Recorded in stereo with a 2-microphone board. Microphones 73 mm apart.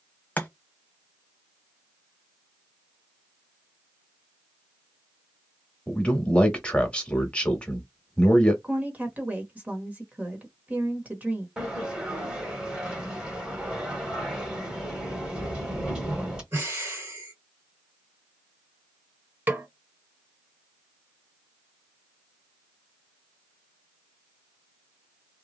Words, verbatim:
But we don't like traps, Lord Chiltern, nor yet— Corny kept awake as long as he could, fearing to dream.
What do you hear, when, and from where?
0.4 s chopping: 20° left (ahead or behind), 0.9 m
5.9 s a man speaking: 15° left (ahead or behind), 1.0 m
8.6 s a woman speaking: 20° right (ahead or behind), 0.9 m
11.6 s a sliding door: 10° right (ahead or behind), 1.1 m
16.5 s breathing: 30° right (ahead or behind), 1.2 m
19.5 s a snare drum: 25° right (ahead or behind), 0.6 m